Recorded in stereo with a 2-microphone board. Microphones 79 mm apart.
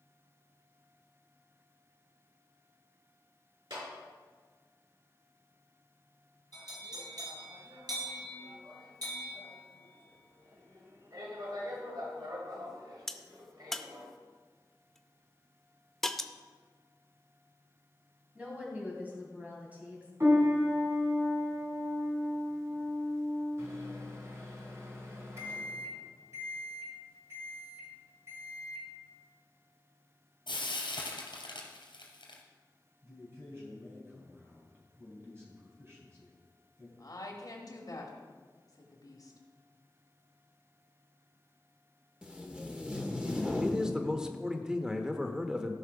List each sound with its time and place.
3.7 s a clap: 80° right, 5.5 m
6.5 s a bell: 55° right (ahead or behind), 1.9 m
13.1 s a crack: 5° left (ahead or behind), 0.5 m
18.4 s a woman speaking: 15° right (ahead or behind), 3 m
20.2 s a piano: 35° right (ahead or behind), 2.5 m
23.6 s a microwave: 35° right (ahead or behind), 1.8 m
30.5 s frying: 85° left, 2.5 m
33.0 s a man speaking: 30° right (ahead or behind), 5 m
37.0 s a woman speaking: 50° left (ahead or behind), 2 m
42.2 s tape being pulled: 10° right (ahead or behind), 1.3 m
43.6 s a man speaking: 10° right (ahead or behind), 0.8 m